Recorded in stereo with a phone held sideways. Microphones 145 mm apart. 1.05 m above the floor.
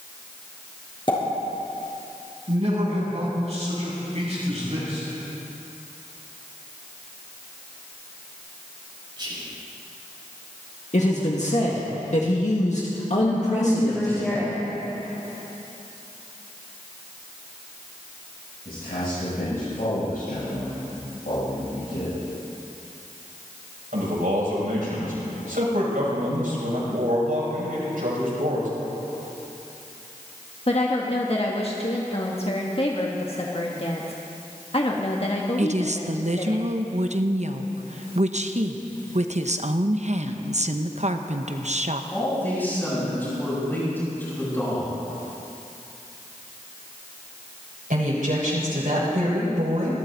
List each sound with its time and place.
1.1 s a pop: 35° left (ahead or behind), 5 m
2.5 s a man speaking: 50° right (ahead or behind), 7.5 m
9.2 s whispering: 35° right (ahead or behind), 6 m
10.9 s a man speaking: 55° left (ahead or behind), 1.8 m
13.3 s a woman speaking: 5° left (ahead or behind), 4.5 m
18.6 s a man speaking: 85° left, 7.5 m
23.9 s a man speaking: 75° right (ahead or behind), 6 m
30.7 s a woman speaking: 45° left (ahead or behind), 1.5 m
35.6 s a woman speaking: 50° right (ahead or behind), 0.9 m
42.1 s a man speaking: 15° left (ahead or behind), 7.5 m
47.9 s a woman speaking: 70° right (ahead or behind), 5 m